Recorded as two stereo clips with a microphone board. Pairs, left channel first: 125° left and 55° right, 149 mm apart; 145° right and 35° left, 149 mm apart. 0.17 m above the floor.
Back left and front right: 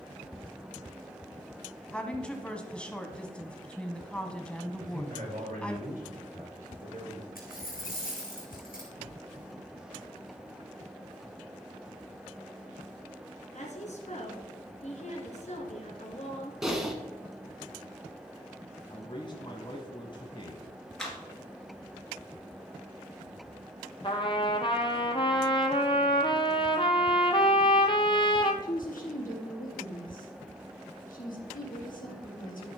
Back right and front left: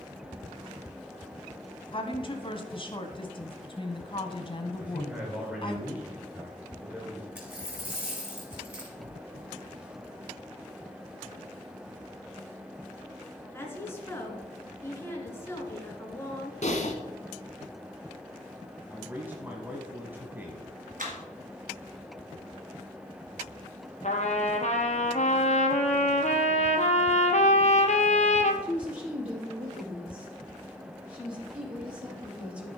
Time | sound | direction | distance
1.9 | a woman speaking | 160° right | 1.3 m
4.8 | a man speaking | 45° right | 4 m
7.3 | a dropped coin | 115° left | 4.5 m
9.0 | a squeak | 10° right | 4.5 m
13.5 | a woman speaking | 145° left | 2.5 m
16.6 | typing on a keyboard | 140° right | 1.4 m
18.9 | a man speaking | 105° left | 1.2 m
21.0 | a clap | 40° left | 3 m
24.0 | a trumpet | straight behind | 1.3 m
28.6 | a woman speaking | 115° left | 4 m